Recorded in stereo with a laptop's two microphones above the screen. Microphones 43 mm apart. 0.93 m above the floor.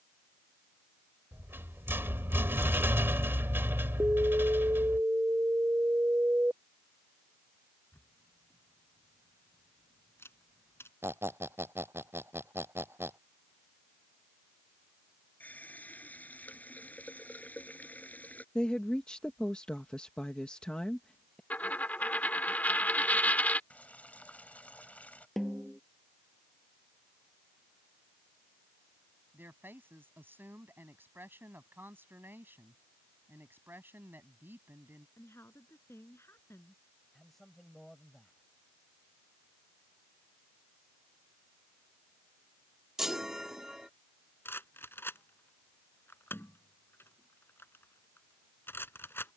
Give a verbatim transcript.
They had reached the post office by this time. Their faces assumed an expression of consternation, an expression that deepened in... And how did the thing happen? And something more than that.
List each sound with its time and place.
1.3 s a rattle: 60° right (ahead or behind)
4.0 s an alarm: 40° right (ahead or behind)
7.9 s a camera shutter: 70° left (ahead or behind)
11.0 s a squeak: 70° right (ahead or behind)
15.4 s a running tap: 40° left (ahead or behind)
18.6 s a woman speaking: 20° left (ahead or behind)
21.5 s a dropped coin: 40° left (ahead or behind)
23.7 s boiling: 35° left (ahead or behind)
25.4 s a snare drum: 5° left (ahead or behind)
29.3 s a woman speaking: 55° right (ahead or behind)
35.2 s a woman speaking: 80° left
37.1 s a man speaking: 5° left (ahead or behind)
43.0 s a chime: 10° right (ahead or behind)
44.5 s a rattle: 55° left (ahead or behind)